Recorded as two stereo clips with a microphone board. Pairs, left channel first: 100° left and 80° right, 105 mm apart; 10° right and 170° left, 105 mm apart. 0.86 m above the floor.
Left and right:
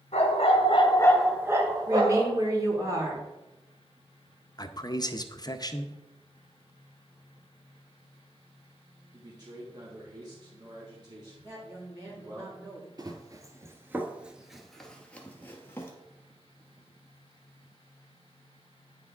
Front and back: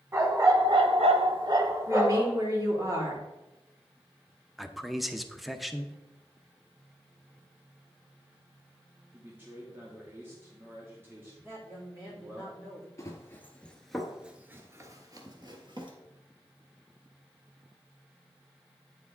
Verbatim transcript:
Remain where you are. I praise his perfection. He betrayed neither haste nor agitation. That young man did well. not know.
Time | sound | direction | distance
0.1 | a dog barking | 105° left | 1.6 m
1.9 | a woman speaking | 135° right | 1.8 m
4.6 | a man speaking | 80° left | 0.5 m
9.1 | a man speaking | 125° right | 1.6 m
11.4 | a woman speaking | 130° right | 3.5 m
13.0 | running footsteps | 55° right | 1.0 m